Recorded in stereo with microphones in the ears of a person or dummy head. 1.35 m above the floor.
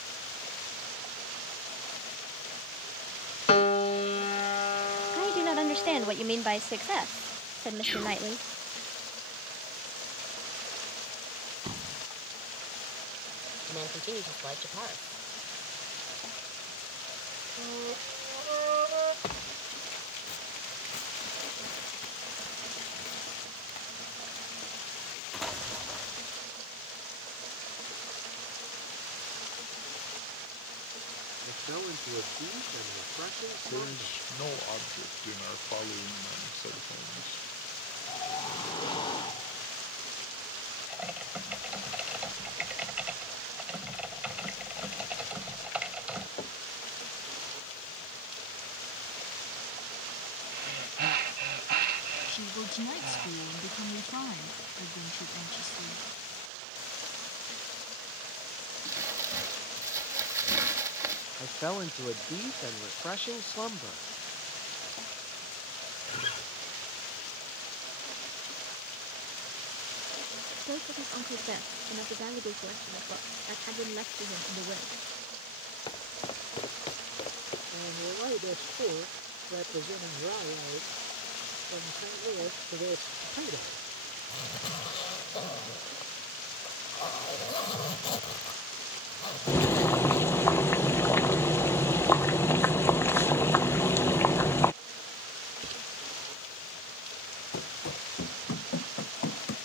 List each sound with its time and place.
3.5 s a piano: 35° left (ahead or behind)
5.1 s a woman speaking: 10° right (ahead or behind)
7.8 s whispering: 5° left (ahead or behind)
11.6 s a door slam: 30° right (ahead or behind)
13.7 s a woman speaking: 10° right (ahead or behind)
17.6 s a flute: 40° right (ahead or behind)
19.2 s tearing paper: 25° left (ahead or behind)
25.3 s an explosion: 5° right (ahead or behind)
31.4 s a man speaking: 85° right
33.7 s a man speaking: 40° left (ahead or behind)
38.0 s a whoosh: 20° left (ahead or behind)
40.9 s typing on a keyboard: 10° right (ahead or behind)
46.4 s knocking: 25° left (ahead or behind)
50.5 s breathing: 55° right (ahead or behind)
52.3 s a woman speaking: 65° left (ahead or behind)
58.9 s crumpling: 15° right (ahead or behind)
61.4 s a man speaking: 5° left (ahead or behind)
66.1 s a guitar: 30° left (ahead or behind)
70.6 s a woman speaking: 45° right (ahead or behind)
75.9 s footsteps: 25° left (ahead or behind); by 77.6 s 30° left (ahead or behind)
77.7 s a man speaking: 85° right
84.3 s a zipper: 30° left (ahead or behind)
89.5 s boiling: 10° left (ahead or behind)
95.6 s a splash: 45° right (ahead or behind)
97.5 s running footsteps: 60° left (ahead or behind); by 99.6 s 55° left (ahead or behind)